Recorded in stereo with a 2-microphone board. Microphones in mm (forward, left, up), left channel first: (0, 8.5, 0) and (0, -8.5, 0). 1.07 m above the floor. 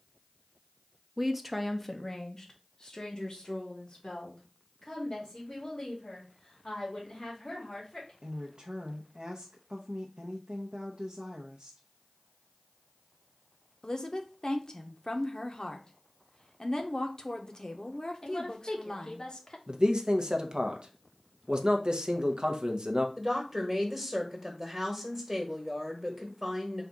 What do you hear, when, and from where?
1.2 s a woman speaking: 20° right (ahead or behind), 0.5 m; by 4.4 s 50° left (ahead or behind), 1.7 m
4.8 s a woman speaking: 50° left (ahead or behind), 2 m
8.2 s a woman speaking: 85° right, 0.7 m
13.8 s a woman speaking: 45° left (ahead or behind), 0.8 m
18.2 s a woman speaking: 55° left (ahead or behind), 1.0 m
19.7 s a man speaking: 55° right (ahead or behind), 0.8 m
23.2 s a woman speaking: 30° right (ahead or behind), 1.1 m